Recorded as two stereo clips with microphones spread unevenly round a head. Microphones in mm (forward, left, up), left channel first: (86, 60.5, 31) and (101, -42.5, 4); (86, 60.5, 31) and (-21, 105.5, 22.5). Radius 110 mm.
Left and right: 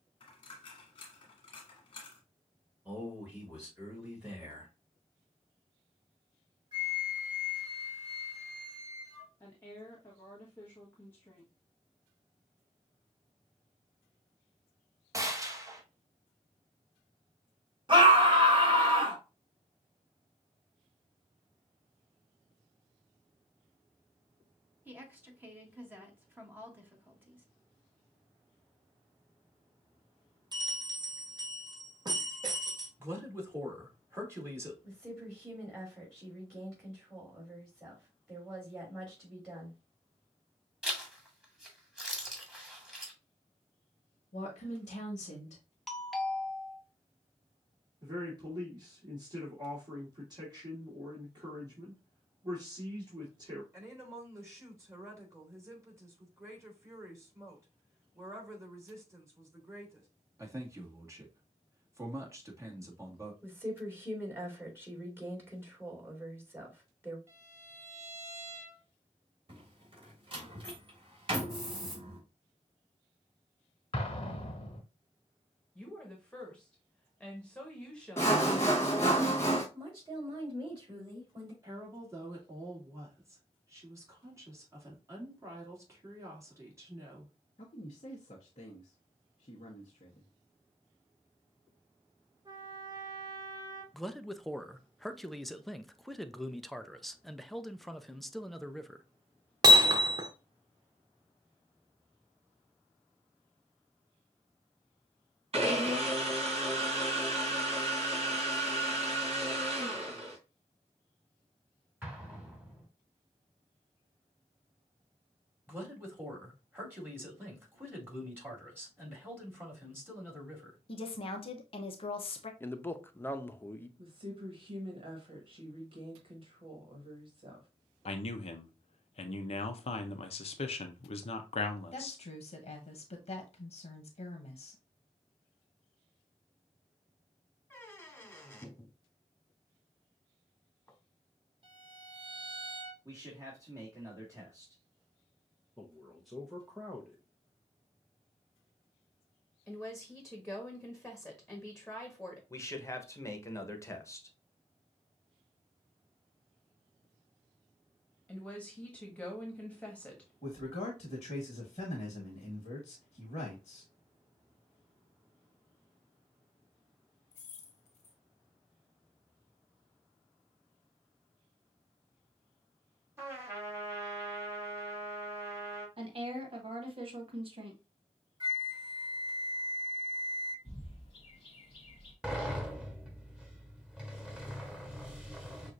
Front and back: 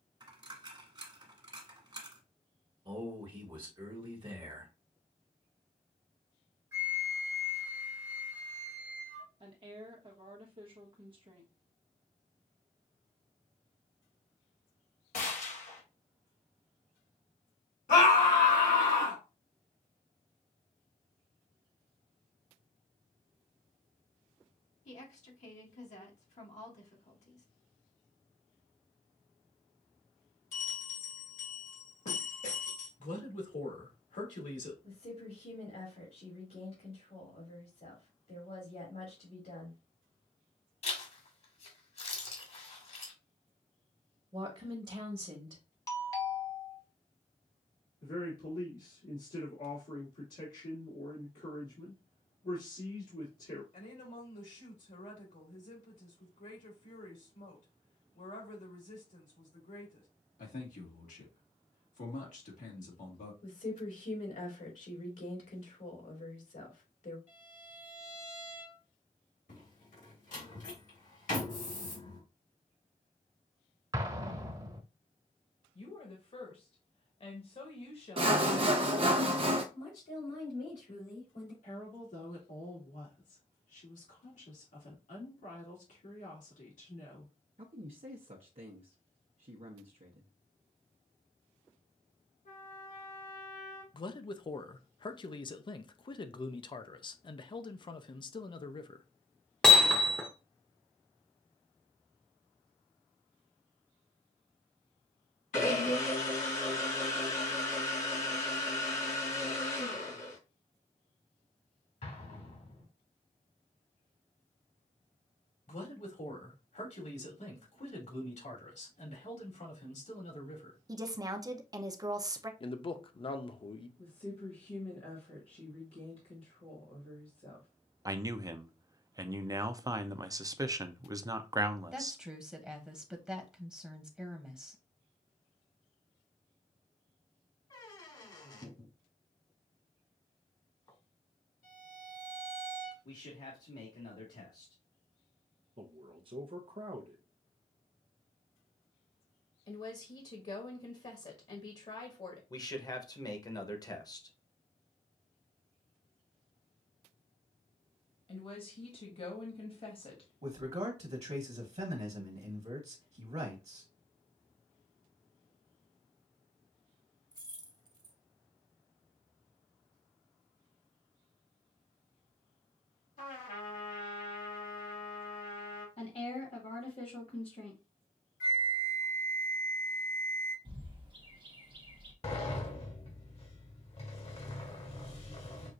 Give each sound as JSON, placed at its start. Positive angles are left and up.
{"t": 0.2, "sound": "a dropped coin", "azimuth_deg": 115, "distance_m": 1.5}
{"t": 2.9, "sound": "a man speaking", "azimuth_deg": -155, "distance_m": 1.4}
{"t": 6.7, "sound": "a flute", "azimuth_deg": -135, "distance_m": 1.3}
{"t": 9.4, "sound": "a woman speaking", "azimuth_deg": 180, "distance_m": 1.2}
{"t": 15.1, "sound": "a gunshot", "azimuth_deg": -30, "distance_m": 1.1}
{"t": 17.9, "sound": "a scream", "azimuth_deg": -40, "distance_m": 2.0}
{"t": 24.9, "sound": "a woman speaking", "azimuth_deg": -15, "distance_m": 1.7}
{"t": 30.5, "sound": "a bell", "azimuth_deg": -30, "distance_m": 1.6}
{"t": 33.0, "sound": "a man speaking", "azimuth_deg": -20, "distance_m": 2.5}
{"t": 34.8, "sound": "a woman speaking", "azimuth_deg": -15, "distance_m": 3.0}
{"t": 40.8, "sound": "a zipper", "azimuth_deg": 0, "distance_m": 2.0}
{"t": 44.3, "sound": "a woman speaking", "azimuth_deg": 120, "distance_m": 1.4}
{"t": 45.9, "sound": "a doorbell", "azimuth_deg": -20, "distance_m": 1.0}
{"t": 48.0, "sound": "a man speaking", "azimuth_deg": -35, "distance_m": 2.0}
{"t": 53.7, "sound": "a woman speaking", "azimuth_deg": -20, "distance_m": 3.5}
{"t": 60.4, "sound": "a man speaking", "azimuth_deg": -25, "distance_m": 1.8}
{"t": 63.4, "sound": "a woman speaking", "azimuth_deg": -15, "distance_m": 2.5}
{"t": 67.3, "sound": "a violin", "azimuth_deg": -20, "distance_m": 2.0}
{"t": 69.5, "sound": "a door slam", "azimuth_deg": -40, "distance_m": 3.0}
{"t": 71.5, "sound": "a hiss", "azimuth_deg": -30, "distance_m": 4.0}
{"t": 73.9, "sound": "an explosion", "azimuth_deg": 105, "distance_m": 1.1}
{"t": 75.8, "sound": "a woman speaking", "azimuth_deg": 10, "distance_m": 1.4}
{"t": 78.2, "sound": "sawing", "azimuth_deg": 175, "distance_m": 0.8}
{"t": 79.7, "sound": "a woman speaking", "azimuth_deg": -35, "distance_m": 3.5}
{"t": 81.6, "sound": "a woman speaking", "azimuth_deg": -25, "distance_m": 2.5}
{"t": 87.6, "sound": "a man speaking", "azimuth_deg": 155, "distance_m": 0.9}
{"t": 92.5, "sound": "a trumpet", "azimuth_deg": -35, "distance_m": 1.1}
{"t": 93.9, "sound": "a man speaking", "azimuth_deg": -10, "distance_m": 0.6}
{"t": 99.6, "sound": "hammering", "azimuth_deg": -85, "distance_m": 0.6}
{"t": 105.5, "sound": "a blender", "azimuth_deg": -50, "distance_m": 2.0}
{"t": 112.0, "sound": "an explosion", "azimuth_deg": -10, "distance_m": 3.0}
{"t": 115.7, "sound": "a man speaking", "azimuth_deg": -15, "distance_m": 3.5}
{"t": 120.9, "sound": "a woman speaking", "azimuth_deg": 125, "distance_m": 0.8}
{"t": 122.6, "sound": "a man speaking", "azimuth_deg": 20, "distance_m": 0.8}
{"t": 124.0, "sound": "a woman speaking", "azimuth_deg": -70, "distance_m": 1.4}
{"t": 128.1, "sound": "a man speaking", "azimuth_deg": 115, "distance_m": 0.6}
{"t": 131.9, "sound": "a woman speaking", "azimuth_deg": 75, "distance_m": 1.0}
{"t": 137.7, "sound": "a squeak", "azimuth_deg": 30, "distance_m": 1.2}
{"t": 141.6, "sound": "a violin", "azimuth_deg": -40, "distance_m": 1.5}
{"t": 143.1, "sound": "a man speaking", "azimuth_deg": -25, "distance_m": 1.8}
{"t": 145.8, "sound": "a man speaking", "azimuth_deg": -165, "distance_m": 0.7}
{"t": 149.7, "sound": "a woman speaking", "azimuth_deg": 5, "distance_m": 1.4}
{"t": 152.5, "sound": "a man speaking", "azimuth_deg": 30, "distance_m": 1.1}
{"t": 158.3, "sound": "a woman speaking", "azimuth_deg": 15, "distance_m": 1.3}
{"t": 160.4, "sound": "a man speaking", "azimuth_deg": 150, "distance_m": 1.4}
{"t": 167.3, "sound": "keys jangling", "azimuth_deg": 105, "distance_m": 1.1}
{"t": 173.2, "sound": "a trumpet", "azimuth_deg": -20, "distance_m": 2.5}
{"t": 176.0, "sound": "a woman speaking", "azimuth_deg": -75, "distance_m": 1.5}
{"t": 178.4, "sound": "a flute", "azimuth_deg": -40, "distance_m": 2.5}
{"t": 180.7, "sound": "a bird", "azimuth_deg": 150, "distance_m": 1.0}
{"t": 182.2, "sound": "a sliding door", "azimuth_deg": 5, "distance_m": 1.5}